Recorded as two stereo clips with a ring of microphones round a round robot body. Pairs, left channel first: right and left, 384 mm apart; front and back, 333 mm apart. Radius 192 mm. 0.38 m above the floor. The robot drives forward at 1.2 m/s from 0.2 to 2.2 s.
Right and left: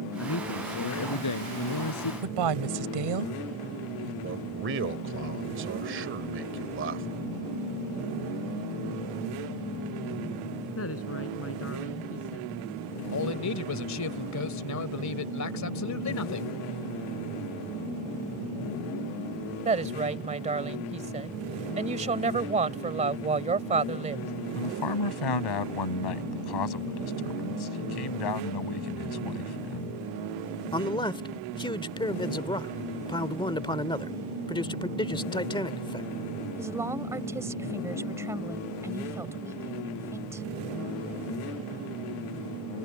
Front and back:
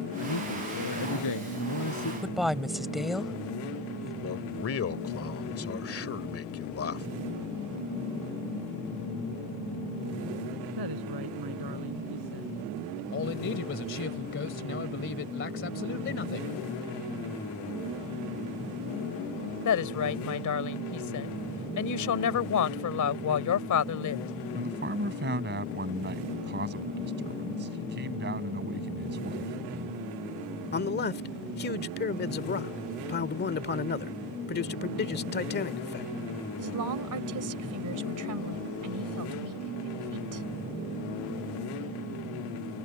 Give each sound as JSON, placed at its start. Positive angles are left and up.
{"t": 0.2, "sound": "a man speaking", "azimuth_deg": -35}
{"t": 2.2, "sound": "a woman speaking", "azimuth_deg": 90}
{"t": 4.2, "sound": "a man speaking", "azimuth_deg": 35}
{"t": 10.8, "sound": "a woman speaking", "azimuth_deg": -145}
{"t": 13.1, "sound": "a man speaking", "azimuth_deg": -50}
{"t": 19.6, "sound": "a woman speaking", "azimuth_deg": 20}
{"t": 24.6, "sound": "a man speaking", "azimuth_deg": -115}
{"t": 30.7, "sound": "a man speaking", "azimuth_deg": -20}
{"t": 36.6, "sound": "a woman speaking", "azimuth_deg": 170}